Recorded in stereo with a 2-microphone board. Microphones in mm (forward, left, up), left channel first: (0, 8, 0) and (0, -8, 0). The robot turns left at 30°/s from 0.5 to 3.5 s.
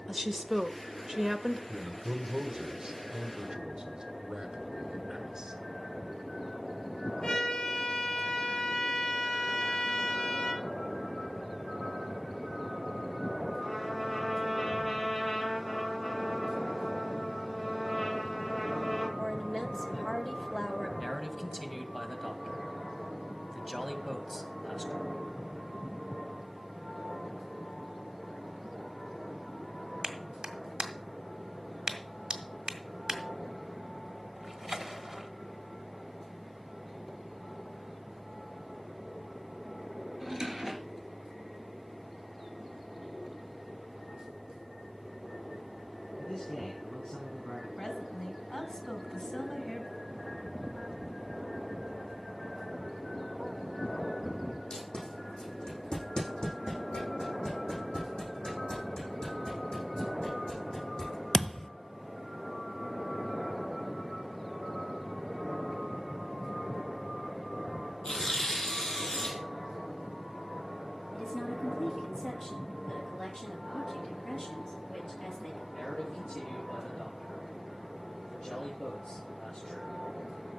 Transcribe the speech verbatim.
As she spoke, she happened. The composer's virtuosos rapidly increase. Hardy flower. Narrative continued by the Doctor. The Jolly Boats Pastoral. This day, among some of the bright. Presently, up spoke the silver-haired. It is not a complete conception, but a collection of object impressions, which, as they narrative continued by the Doctor. The Jolly Boats Pastoral.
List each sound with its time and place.
0.1 s a woman speaking: 25° right (ahead or behind), 1.1 m
1.7 s a man speaking: 55° right, 1.8 m; by 5.5 s 105° right, 1.8 m
7.2 s a trumpet: 80° left, 3.5 m
13.6 s a trumpet: 20° left (ahead or behind), 3.5 m
19.2 s a woman speaking: 25° left (ahead or behind), 1.5 m
21.0 s a man speaking: 5° right (ahead or behind), 2.0 m
30.0 s a clap: 45° right (ahead or behind), 1.5 m
34.4 s a splash: 50° right (ahead or behind), 0.9 m
40.2 s a drawer: 35° right (ahead or behind), 2.5 m
46.2 s a man speaking: 50° left (ahead or behind), 4 m
47.8 s a woman speaking: 50° left (ahead or behind), 2.5 m
50.1 s a bird: 55° right (ahead or behind), 0.9 m
54.7 s tape being pulled: 85° left, 7 m
61.3 s a thud: 40° left (ahead or behind), 0.7 m
68.0 s tearing paper: 60° left (ahead or behind), 5.5 m
71.1 s a woman speaking: 75° left (ahead or behind), 7 m
75.7 s a man speaking: 75° left (ahead or behind), 7.5 m